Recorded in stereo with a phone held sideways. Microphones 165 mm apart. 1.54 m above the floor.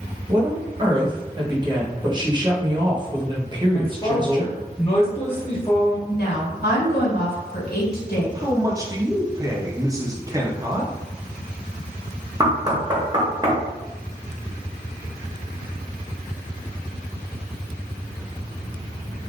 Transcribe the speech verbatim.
What on earth? I began, but she shut me off with an imperious gesture. No explicitly for... Now, I'm going off for eight days. How much do you pay, Missus Kennicott?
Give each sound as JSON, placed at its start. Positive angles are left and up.
{"t": 0.3, "sound": "a woman speaking", "side_deg": -25, "distance_m": 1.0}
{"t": 3.7, "sound": "a man speaking", "side_deg": 20, "distance_m": 1.2}
{"t": 6.1, "sound": "a woman speaking", "side_deg": 65, "distance_m": 1.3}
{"t": 8.3, "sound": "a man speaking", "side_deg": -20, "distance_m": 0.8}
{"t": 12.4, "sound": "knocking", "side_deg": -25, "distance_m": 1.0}